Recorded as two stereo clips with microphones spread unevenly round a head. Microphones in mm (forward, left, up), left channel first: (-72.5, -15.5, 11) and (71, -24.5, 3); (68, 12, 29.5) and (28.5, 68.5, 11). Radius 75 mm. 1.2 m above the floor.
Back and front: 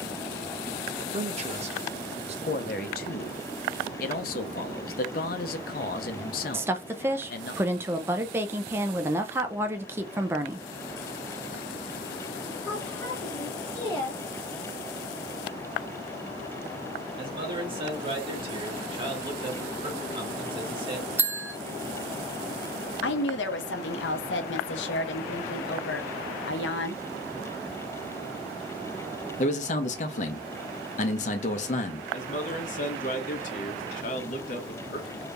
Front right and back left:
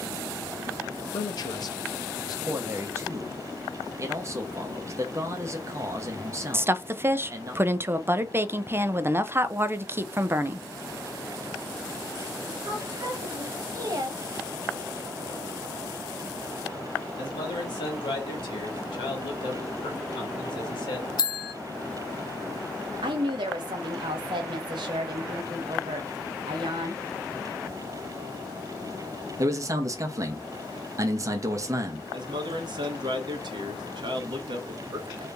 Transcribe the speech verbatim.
Virtuous is corollary too. It also follows that God is a cause in himself. Stuff the fish, put into a buttered baking pan with enough hot water to keep from burning. As mother and son dried their tears, the child looked up with perfect confidence as he said, I knew there was something else, said Missus Sheridan, blinking over a yawn. There was a sound of scuffling. An inside door slammed. As mother and son dried their tears, the child looked up with perfect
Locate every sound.
1.1 s a man speaking: 35° right, 0.8 m
2.5 s a man speaking: 160° left, 0.8 m
6.5 s a woman speaking: 70° left, 0.5 m
12.6 s a woman speaking: 105° left, 1.3 m
17.2 s a man speaking: 60° right, 1.6 m
21.2 s a bell: 75° right, 0.6 m
23.0 s a woman speaking: 160° left, 0.8 m
29.4 s a man speaking: 140° left, 0.8 m
32.1 s a man speaking: 135° left, 0.9 m